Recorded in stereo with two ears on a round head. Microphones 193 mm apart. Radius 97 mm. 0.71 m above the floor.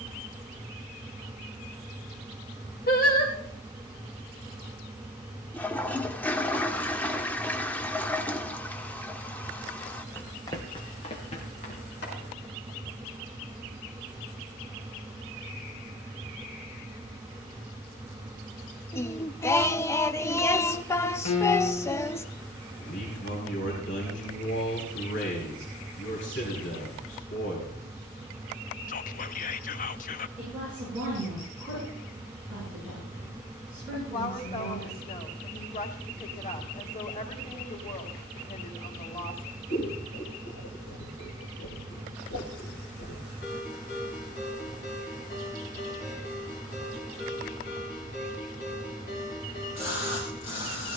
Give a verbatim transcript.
Ideias para as pessoas. Become your dungeon walls raised, your citadel spoiled. A glass of wine, Lord, quick! Thought the devil. The flower fell on the snow, and he rushed to pick it up, as though everything in the world depended on the loss of it.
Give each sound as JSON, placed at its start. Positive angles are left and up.
{"t": 2.9, "sound": "singing", "side_deg": 45, "distance_m": 2.5}
{"t": 5.5, "sound": "a toilet flushing", "side_deg": 10, "distance_m": 0.8}
{"t": 10.2, "sound": "running footsteps", "side_deg": 10, "distance_m": 1.4}
{"t": 12.0, "sound": "chopping", "side_deg": 60, "distance_m": 5.5}
{"t": 18.9, "sound": "singing", "side_deg": 15, "distance_m": 0.6}
{"t": 21.2, "sound": "a piano", "side_deg": 80, "distance_m": 3.5}
{"t": 22.8, "sound": "a man speaking", "side_deg": 60, "distance_m": 5.5}
{"t": 28.9, "sound": "whispering", "side_deg": 40, "distance_m": 0.7}
{"t": 30.4, "sound": "a woman speaking", "side_deg": -10, "distance_m": 9.5}
{"t": 33.9, "sound": "a woman speaking", "side_deg": 45, "distance_m": 3.0}
{"t": 39.7, "sound": "scissors", "side_deg": 80, "distance_m": 3.5}
{"t": 43.4, "sound": "a ringtone", "side_deg": 45, "distance_m": 5.5}
{"t": 49.5, "sound": "a splash", "side_deg": 60, "distance_m": 6.0}